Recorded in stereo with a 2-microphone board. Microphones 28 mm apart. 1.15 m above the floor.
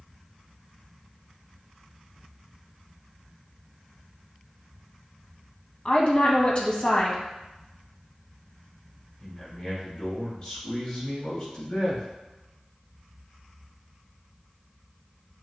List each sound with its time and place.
5.8 s a woman speaking: 25° left (ahead or behind), 0.7 m
9.2 s a man speaking: 20° left (ahead or behind), 2.5 m